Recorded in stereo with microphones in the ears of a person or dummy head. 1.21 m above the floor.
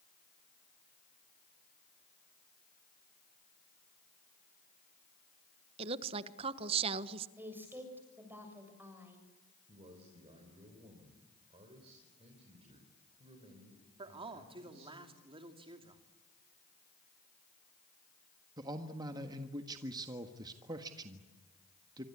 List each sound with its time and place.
5.8 s a woman speaking: 30° right (ahead or behind), 1.2 m
7.4 s a woman speaking: 10° right (ahead or behind), 7 m
9.7 s a man speaking: 35° right (ahead or behind), 5.5 m
14.0 s a man speaking: 25° right (ahead or behind), 2.5 m
18.6 s a man speaking: 25° right (ahead or behind), 1.4 m